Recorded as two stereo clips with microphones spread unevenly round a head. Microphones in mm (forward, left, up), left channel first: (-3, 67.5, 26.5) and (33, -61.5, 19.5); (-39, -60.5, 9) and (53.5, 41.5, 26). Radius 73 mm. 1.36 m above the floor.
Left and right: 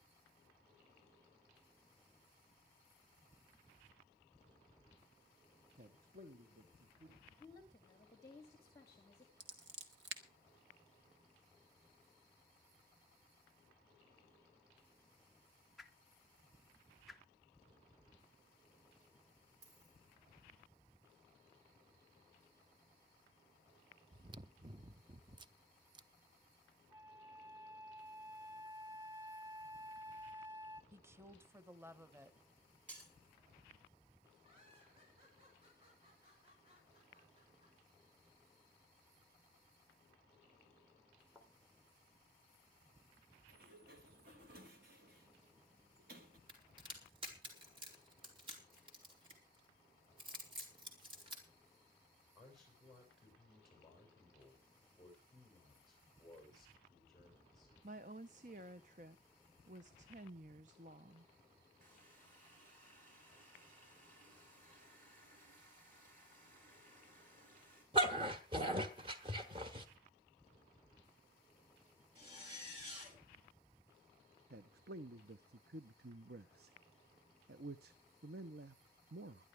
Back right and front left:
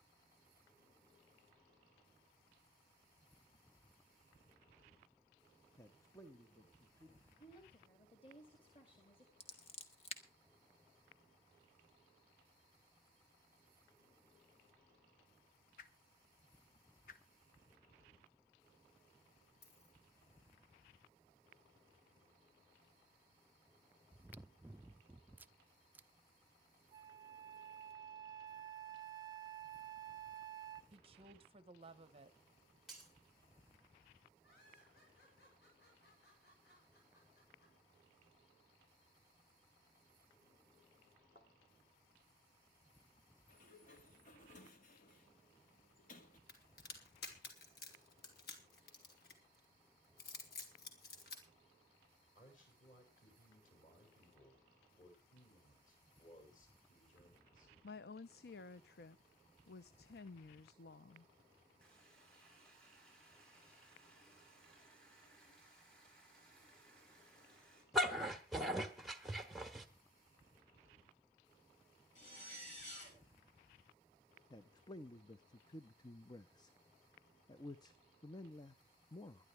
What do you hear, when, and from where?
5.8 s a man speaking: 65° right, 1.2 m; by 7.3 s 55° right, 3.5 m
7.4 s a woman speaking: 175° left, 2.5 m
9.4 s scissors: 85° right, 1.6 m
15.8 s a whoosh: 165° right, 1.1 m
19.6 s a dropped coin: 85° right, 5 m
24.1 s chewing: 30° right, 0.5 m
26.9 s a flute: 15° right, 0.8 m
30.9 s a woman speaking: straight ahead, 1.0 m
32.9 s breaking glass: 40° right, 5.5 m
34.4 s laughter: 130° right, 7.5 m
41.4 s a thud: 165° right, 2.5 m
43.5 s a sliding door: 100° right, 2 m
46.5 s a crack: 130° right, 3 m
52.4 s a man speaking: 170° right, 8 m
57.8 s a woman speaking: 115° right, 0.6 m
61.8 s a running tap: 45° right, 5.5 m
67.9 s a dog barking: 35° right, 1.3 m
72.2 s a zipper: 130° right, 6.5 m
74.5 s a man speaking: 70° right, 0.6 m